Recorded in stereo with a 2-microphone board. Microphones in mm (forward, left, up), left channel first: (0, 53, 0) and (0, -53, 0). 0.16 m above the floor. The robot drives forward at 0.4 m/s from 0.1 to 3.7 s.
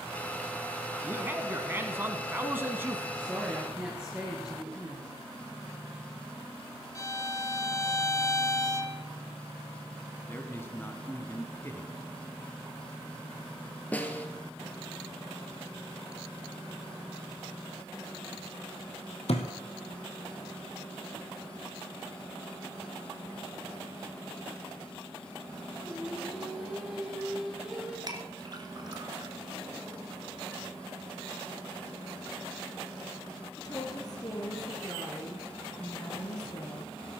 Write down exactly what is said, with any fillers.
You have your hands on thousands you... Sorry, I can't stay until the end. There is not even pity. Focus forward to the line and down the slope.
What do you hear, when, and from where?
1.0 s a man speaking: 20° right (ahead or behind), 1.3 m
3.2 s a woman speaking: 10° right (ahead or behind), 1.8 m
7.0 s a violin: 30° left (ahead or behind), 0.8 m
10.3 s a man speaking: 25° left (ahead or behind), 1.1 m
13.9 s a snare drum: 15° left (ahead or behind), 1.5 m
19.3 s a thud: 75° left (ahead or behind), 1.8 m
25.8 s singing: 5° right (ahead or behind), 2.5 m
28.1 s a clink: 45° right (ahead or behind), 1.5 m
33.5 s a woman speaking: 40° left (ahead or behind), 2.5 m